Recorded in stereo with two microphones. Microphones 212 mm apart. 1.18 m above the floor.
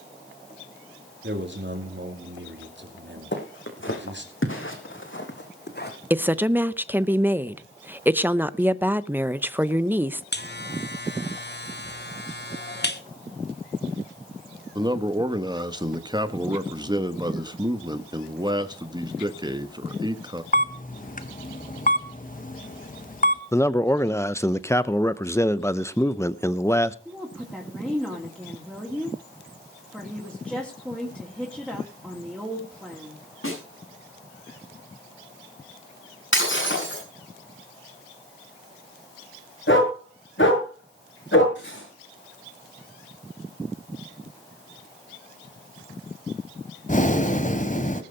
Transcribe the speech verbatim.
There was none among the myriads of men that existed. If such a match can be made, it shall not be a bad marriage for your niece. The number organized and the capital represented by this movement in the last of these decades are eight co- The number organized and the capital represented by this movement in the last... You won't put that rein on again, will you? For he was just going to hitch it up on the old plan.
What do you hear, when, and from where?
1.2 s a man speaking: 60° right (ahead or behind), 3 m
3.3 s footsteps: 60° left (ahead or behind), 4 m; by 5.9 s 50° left (ahead or behind), 3.5 m
6.1 s a woman speaking: 10° right (ahead or behind), 0.7 m
10.3 s a buzzer: 50° left (ahead or behind), 1.0 m
14.8 s a man speaking: 20° right (ahead or behind), 1.2 m
20.5 s a camera shutter: 40° left (ahead or behind), 0.9 m
23.5 s a man speaking: 15° left (ahead or behind), 0.8 m
27.1 s a woman speaking: 5° right (ahead or behind), 3 m
33.4 s a snare drum: 75° left (ahead or behind), 7.5 m
36.3 s breaking glass: 65° left (ahead or behind), 8.5 m
39.7 s a dog barking: 60° left (ahead or behind), 8.5 m
41.5 s cutlery clinking: 55° left (ahead or behind), 10 m
46.9 s breathing: 35° left (ahead or behind), 1.2 m